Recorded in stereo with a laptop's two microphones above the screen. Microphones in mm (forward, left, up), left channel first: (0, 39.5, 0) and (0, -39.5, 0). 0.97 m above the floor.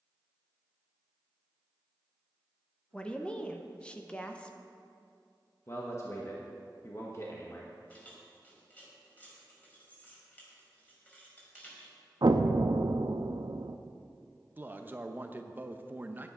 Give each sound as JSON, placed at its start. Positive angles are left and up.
{"t": 2.9, "sound": "a woman speaking", "side_deg": 15, "distance_m": 0.7}
{"t": 5.7, "sound": "a man speaking", "side_deg": 35, "distance_m": 1.4}
{"t": 7.9, "sound": "keys jangling", "side_deg": 20, "distance_m": 4.0}
{"t": 12.2, "sound": "an explosion", "side_deg": -65, "distance_m": 0.5}
{"t": 14.6, "sound": "a man speaking", "side_deg": -25, "distance_m": 0.6}